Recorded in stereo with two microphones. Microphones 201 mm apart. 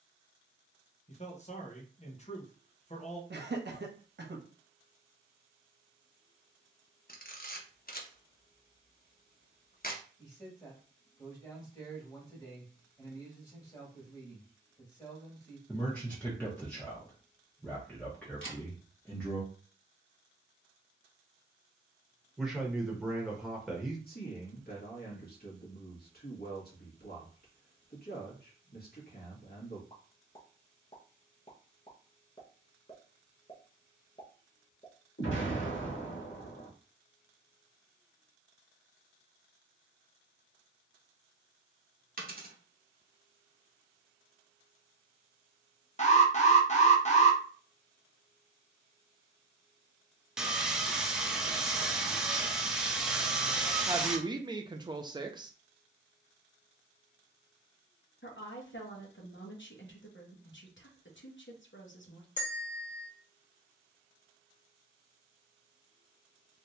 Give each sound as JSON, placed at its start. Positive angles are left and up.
{"t": 1.1, "sound": "a man speaking", "side_deg": 35, "distance_m": 1.0}
{"t": 3.3, "sound": "laughter", "side_deg": -60, "distance_m": 0.9}
{"t": 7.1, "sound": "a camera shutter", "side_deg": 45, "distance_m": 0.7}
{"t": 10.2, "sound": "a man speaking", "side_deg": 20, "distance_m": 2.0}
{"t": 15.7, "sound": "a man speaking", "side_deg": 10, "distance_m": 1.0}
{"t": 18.4, "sound": "a camera shutter", "side_deg": 70, "distance_m": 2.0}
{"t": 22.4, "sound": "a man speaking", "side_deg": 0, "distance_m": 1.1}
{"t": 24.1, "sound": "a man speaking", "side_deg": 50, "distance_m": 1.7}
{"t": 29.9, "sound": "a pop", "side_deg": 25, "distance_m": 0.8}
{"t": 35.2, "sound": "an explosion", "side_deg": 70, "distance_m": 1.7}
{"t": 42.2, "sound": "a dropped coin", "side_deg": -50, "distance_m": 0.9}
{"t": 46.0, "sound": "an alarm", "side_deg": 35, "distance_m": 1.0}
{"t": 50.4, "sound": "sawing", "side_deg": -5, "distance_m": 0.6}
{"t": 53.9, "sound": "a woman speaking", "side_deg": -20, "distance_m": 0.6}
{"t": 58.2, "sound": "a woman speaking", "side_deg": 70, "distance_m": 1.0}
{"t": 62.4, "sound": "a bell", "side_deg": 40, "distance_m": 1.3}